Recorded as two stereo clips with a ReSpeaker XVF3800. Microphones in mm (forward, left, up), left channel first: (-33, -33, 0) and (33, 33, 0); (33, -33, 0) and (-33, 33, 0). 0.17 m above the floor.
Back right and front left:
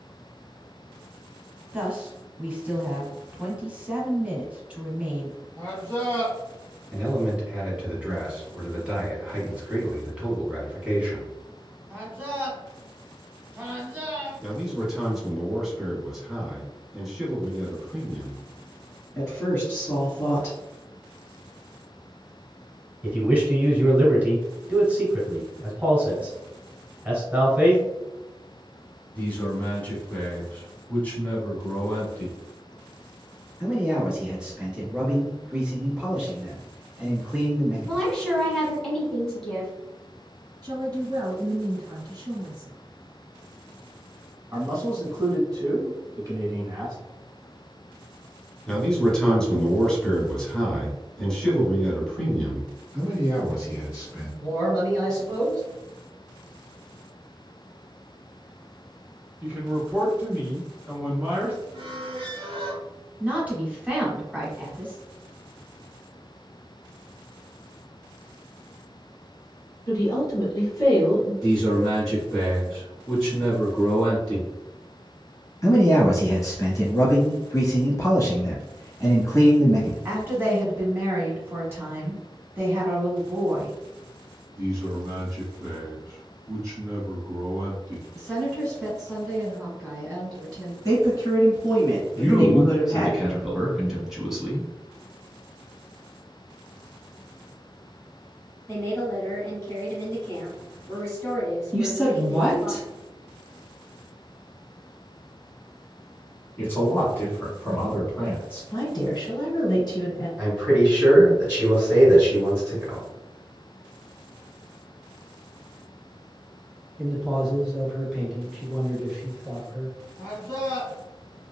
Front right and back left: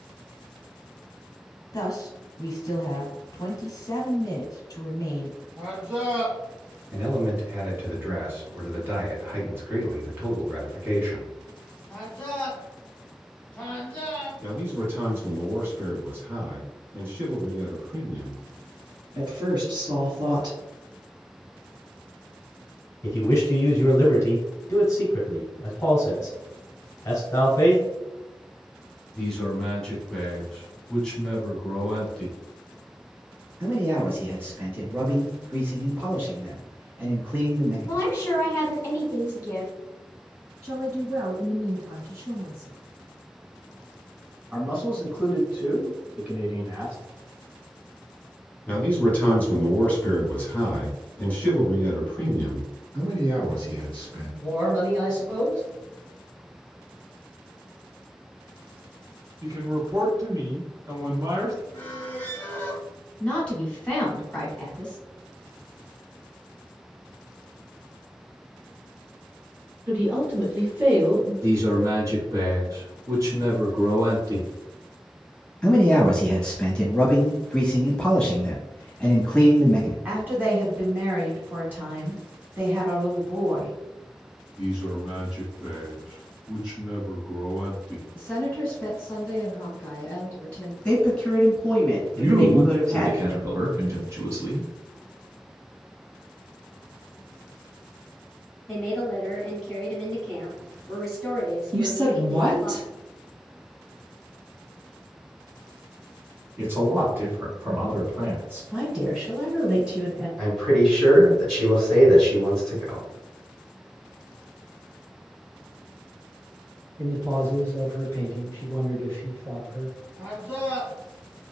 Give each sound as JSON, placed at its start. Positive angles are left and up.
{"t": 1.7, "sound": "a woman speaking", "azimuth_deg": -20, "distance_m": 1.3}
{"t": 5.6, "sound": "a man speaking", "azimuth_deg": -160, "distance_m": 1.2}
{"t": 6.9, "sound": "a man speaking", "azimuth_deg": 105, "distance_m": 1.2}
{"t": 11.9, "sound": "a man speaking", "azimuth_deg": 10, "distance_m": 1.2}
{"t": 14.4, "sound": "a man speaking", "azimuth_deg": 125, "distance_m": 1.1}
{"t": 19.1, "sound": "a woman speaking", "azimuth_deg": 160, "distance_m": 1.9}
{"t": 23.0, "sound": "a man speaking", "azimuth_deg": -20, "distance_m": 1.2}
{"t": 29.1, "sound": "a man speaking", "azimuth_deg": -110, "distance_m": 1.0}
{"t": 33.6, "sound": "a man speaking", "azimuth_deg": 110, "distance_m": 1.2}
{"t": 37.9, "sound": "a woman speaking", "azimuth_deg": -50, "distance_m": 1.5}
{"t": 40.6, "sound": "a woman speaking", "azimuth_deg": 70, "distance_m": 1.8}
{"t": 44.5, "sound": "a man speaking", "azimuth_deg": 75, "distance_m": 1.5}
{"t": 48.7, "sound": "a man speaking", "azimuth_deg": -65, "distance_m": 1.0}
{"t": 52.9, "sound": "a man speaking", "azimuth_deg": 130, "distance_m": 1.4}
{"t": 54.4, "sound": "a man speaking", "azimuth_deg": 80, "distance_m": 1.8}
{"t": 59.4, "sound": "a man speaking", "azimuth_deg": 100, "distance_m": 1.4}
{"t": 61.7, "sound": "a squeak", "azimuth_deg": 20, "distance_m": 0.8}
{"t": 63.2, "sound": "a woman speaking", "azimuth_deg": 10, "distance_m": 1.2}
{"t": 69.9, "sound": "a woman speaking", "azimuth_deg": -165, "distance_m": 1.5}
{"t": 71.4, "sound": "a man speaking", "azimuth_deg": 145, "distance_m": 1.9}
{"t": 75.6, "sound": "a man speaking", "azimuth_deg": -120, "distance_m": 1.2}
{"t": 80.0, "sound": "a woman speaking", "azimuth_deg": 85, "distance_m": 1.3}
{"t": 84.6, "sound": "a man speaking", "azimuth_deg": 60, "distance_m": 1.9}
{"t": 88.2, "sound": "a woman speaking", "azimuth_deg": -45, "distance_m": 1.6}
{"t": 90.8, "sound": "a woman speaking", "azimuth_deg": -125, "distance_m": 1.6}
{"t": 92.2, "sound": "a man speaking", "azimuth_deg": 130, "distance_m": 1.2}
{"t": 98.7, "sound": "a woman speaking", "azimuth_deg": -135, "distance_m": 1.6}
{"t": 101.7, "sound": "a woman speaking", "azimuth_deg": 125, "distance_m": 1.8}
{"t": 106.6, "sound": "a man speaking", "azimuth_deg": 180, "distance_m": 1.4}
{"t": 108.7, "sound": "a woman speaking", "azimuth_deg": -145, "distance_m": 1.9}
{"t": 110.4, "sound": "a man speaking", "azimuth_deg": 55, "distance_m": 1.4}
{"t": 117.0, "sound": "a man speaking", "azimuth_deg": 125, "distance_m": 1.1}
{"t": 120.2, "sound": "a man speaking", "azimuth_deg": -160, "distance_m": 1.9}